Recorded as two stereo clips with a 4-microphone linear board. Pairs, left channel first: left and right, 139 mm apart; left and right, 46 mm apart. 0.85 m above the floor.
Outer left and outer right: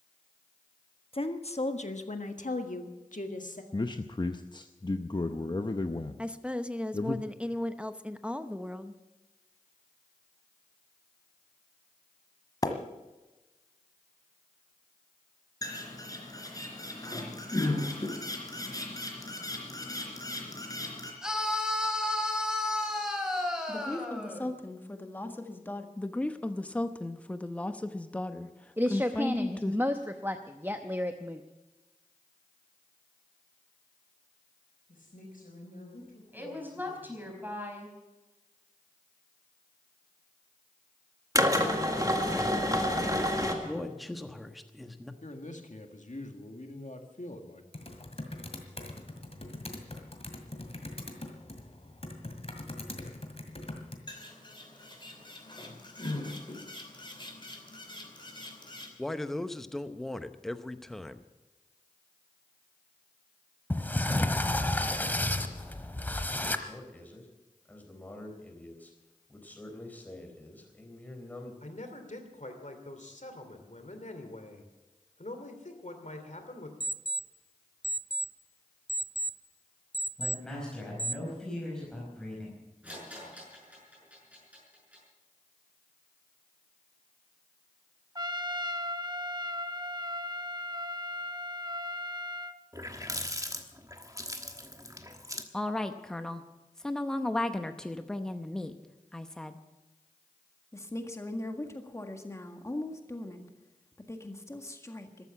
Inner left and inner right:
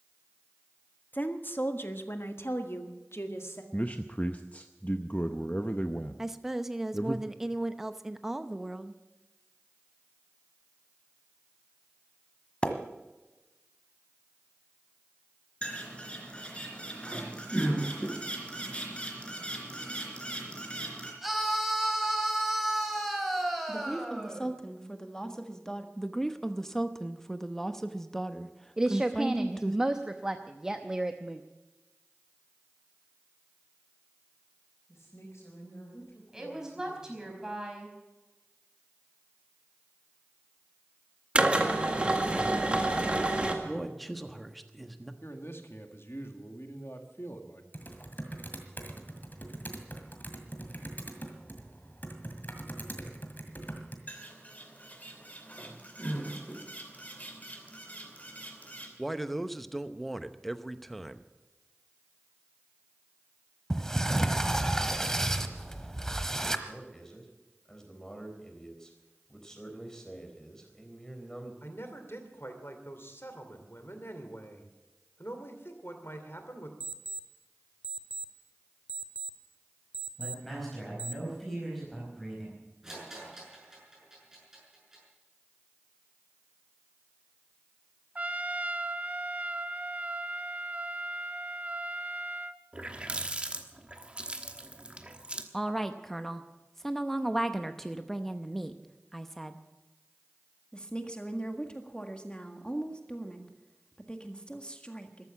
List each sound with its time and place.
1.1 s a woman speaking: 40° left (ahead or behind), 1.2 m; by 3.6 s 65° left (ahead or behind), 1.9 m
3.7 s a man speaking: 30° left (ahead or behind), 0.7 m
6.2 s a woman speaking: 10° right (ahead or behind), 0.8 m
12.6 s a splash: 30° left (ahead or behind), 1.3 m
15.6 s a bird: 25° left (ahead or behind), 3.5 m
21.2 s a scream: 5° right (ahead or behind), 4 m
23.7 s a woman speaking: 15° left (ahead or behind), 1.5 m
26.0 s a woman speaking: 10° left (ahead or behind), 0.7 m
28.8 s a woman speaking: 15° right (ahead or behind), 0.7 m
34.9 s a woman speaking: 75° left (ahead or behind), 4 m
36.3 s a woman speaking: 15° right (ahead or behind), 4.5 m
41.4 s a drill: 25° right (ahead or behind), 1.7 m
43.6 s a man speaking: centre (ahead or behind), 1.3 m
45.2 s a man speaking: 60° left (ahead or behind), 1.9 m
47.7 s typing on a keyboard: 45° left (ahead or behind), 1.9 m
54.1 s a bird: 35° left (ahead or behind), 3 m
59.0 s a man speaking: centre (ahead or behind), 0.8 m
63.7 s a sliding door: 15° left (ahead or behind), 1.0 m
66.7 s a man speaking: 10° left (ahead or behind), 4 m
71.6 s a man speaking: 60° left (ahead or behind), 2.5 m
76.8 s an alarm clock: 35° right (ahead or behind), 1.2 m
80.2 s a man speaking: 5° left (ahead or behind), 5 m
82.8 s a rattle: 10° right (ahead or behind), 7 m
88.2 s a trumpet: 30° right (ahead or behind), 0.7 m
92.7 s a running tap: 25° right (ahead or behind), 1.2 m
95.5 s a woman speaking: 5° left (ahead or behind), 0.7 m
100.7 s a woman speaking: 20° left (ahead or behind), 1.8 m